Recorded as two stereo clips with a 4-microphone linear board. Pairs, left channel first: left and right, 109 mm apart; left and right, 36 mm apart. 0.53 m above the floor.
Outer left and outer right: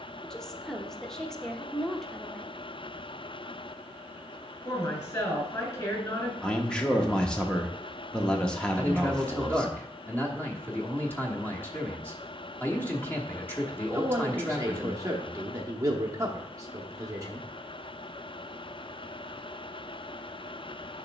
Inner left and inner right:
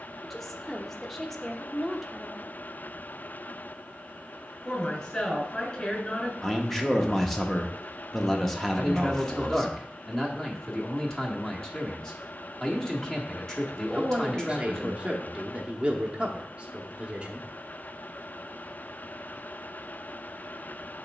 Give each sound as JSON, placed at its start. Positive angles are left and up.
{"t": 0.2, "sound": "a woman speaking", "side_deg": 5, "distance_m": 0.9}
{"t": 4.7, "sound": "a woman speaking", "side_deg": 30, "distance_m": 2.5}
{"t": 6.4, "sound": "a man speaking", "side_deg": 10, "distance_m": 0.8}
{"t": 8.8, "sound": "a man speaking", "side_deg": 20, "distance_m": 1.0}
{"t": 13.9, "sound": "a man speaking", "side_deg": -30, "distance_m": 0.7}